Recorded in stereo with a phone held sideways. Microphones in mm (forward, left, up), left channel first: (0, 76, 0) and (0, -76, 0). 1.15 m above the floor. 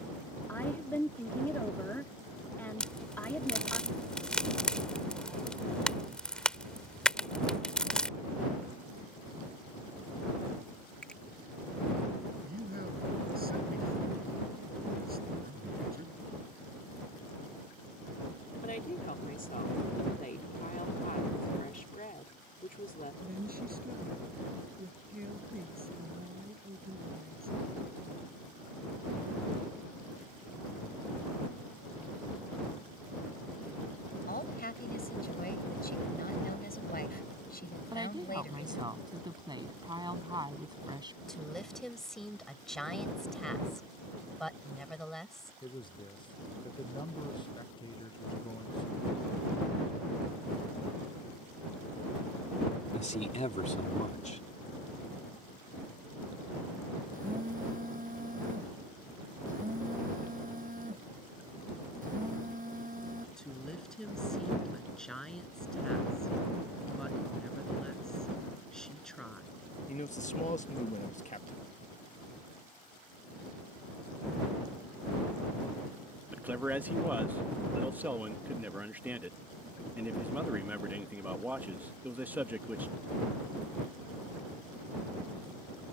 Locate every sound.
0.5 s a woman speaking: 15° left (ahead or behind)
2.8 s a crack: 5° left (ahead or behind)
11.0 s a finger snap: 5° left (ahead or behind)
12.4 s a man speaking: 80° right
18.6 s a woman speaking: 65° left (ahead or behind)
23.2 s a woman speaking: 75° right (ahead or behind)
34.3 s a woman speaking: 85° left
37.9 s a woman speaking: 30° right (ahead or behind)
41.3 s a woman speaking: 5° left (ahead or behind)
45.6 s a man speaking: 30° left (ahead or behind)
52.9 s a man speaking: 50° left (ahead or behind)
57.1 s a phone buzzing: 65° right (ahead or behind)
63.4 s a woman speaking: 5° left (ahead or behind)
69.9 s a man speaking: 55° left (ahead or behind)
76.3 s a man speaking: 10° right (ahead or behind)